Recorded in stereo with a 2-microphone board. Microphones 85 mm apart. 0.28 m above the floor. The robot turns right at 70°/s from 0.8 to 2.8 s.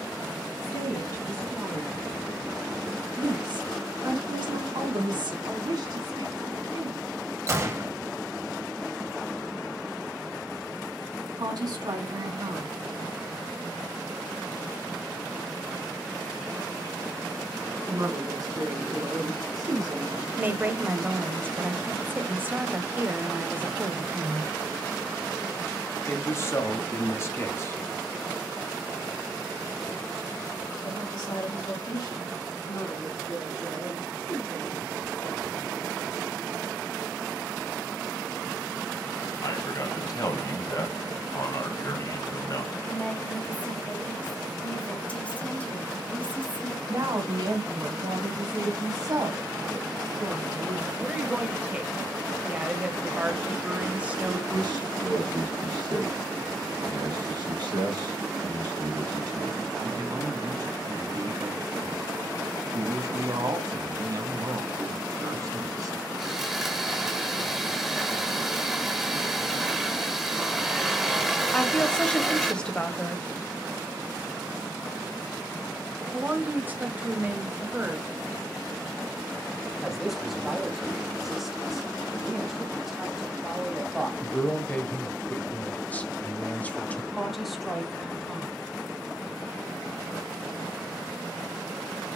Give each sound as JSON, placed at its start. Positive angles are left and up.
{"t": 0.6, "sound": "a woman speaking", "azimuth_deg": 120, "distance_m": 3.5}
{"t": 3.2, "sound": "a woman speaking", "side_deg": -65, "distance_m": 3.0}
{"t": 5.5, "sound": "a woman speaking", "side_deg": -60, "distance_m": 2.5}
{"t": 7.5, "sound": "a gunshot", "side_deg": -35, "distance_m": 1.5}
{"t": 11.4, "sound": "a woman speaking", "side_deg": -55, "distance_m": 2.5}
{"t": 17.9, "sound": "a woman speaking", "side_deg": -50, "distance_m": 2.0}
{"t": 20.4, "sound": "a woman speaking", "side_deg": -25, "distance_m": 1.0}
{"t": 26.1, "sound": "a man speaking", "side_deg": 35, "distance_m": 1.5}
{"t": 30.8, "sound": "a woman speaking", "side_deg": 55, "distance_m": 2.0}
{"t": 32.6, "sound": "a woman speaking", "side_deg": 45, "distance_m": 2.0}
{"t": 39.4, "sound": "a man speaking", "side_deg": 50, "distance_m": 2.0}
{"t": 42.9, "sound": "a woman speaking", "side_deg": 20, "distance_m": 1.9}
{"t": 46.9, "sound": "a woman speaking", "side_deg": -50, "distance_m": 1.8}
{"t": 51.0, "sound": "a woman speaking", "side_deg": -20, "distance_m": 0.9}
{"t": 54.5, "sound": "a man speaking", "side_deg": -60, "distance_m": 3.0}
{"t": 59.8, "sound": "a man speaking", "side_deg": -45, "distance_m": 1.8}
{"t": 66.2, "sound": "sawing", "side_deg": -5, "distance_m": 2.0}
{"t": 71.5, "sound": "a woman speaking", "side_deg": 15, "distance_m": 1.0}
{"t": 76.1, "sound": "a woman speaking", "side_deg": -20, "distance_m": 1.6}
{"t": 79.7, "sound": "a man speaking", "side_deg": -5, "distance_m": 1.4}
{"t": 84.2, "sound": "a man speaking", "side_deg": 20, "distance_m": 0.9}
{"t": 87.1, "sound": "a woman speaking", "side_deg": 0, "distance_m": 1.6}